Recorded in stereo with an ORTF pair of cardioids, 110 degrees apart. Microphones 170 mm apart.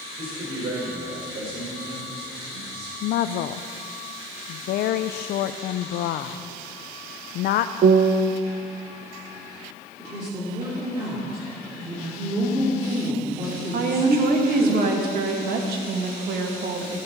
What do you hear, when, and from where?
0.2 s a man speaking: 60° right, 4.5 m; by 2.9 s 65° right, 6 m
3.0 s a woman speaking: 65° left, 0.5 m
7.8 s a piano: 55° right, 0.7 m
10.0 s a woman speaking: 25° right, 3.5 m
13.7 s a woman speaking: 65° right, 2 m